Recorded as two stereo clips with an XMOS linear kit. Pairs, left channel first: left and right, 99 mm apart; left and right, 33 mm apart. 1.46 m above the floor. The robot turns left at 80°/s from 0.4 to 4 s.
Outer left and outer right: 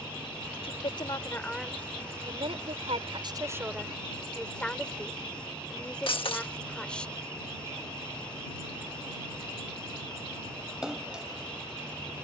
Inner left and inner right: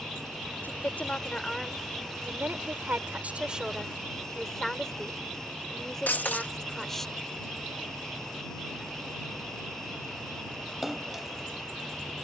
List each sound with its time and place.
0.6 s a woman speaking: 80° left; by 7.1 s 170° left
6.1 s breaking glass: 65° left (ahead or behind)
10.8 s a splash: 5° right (ahead or behind)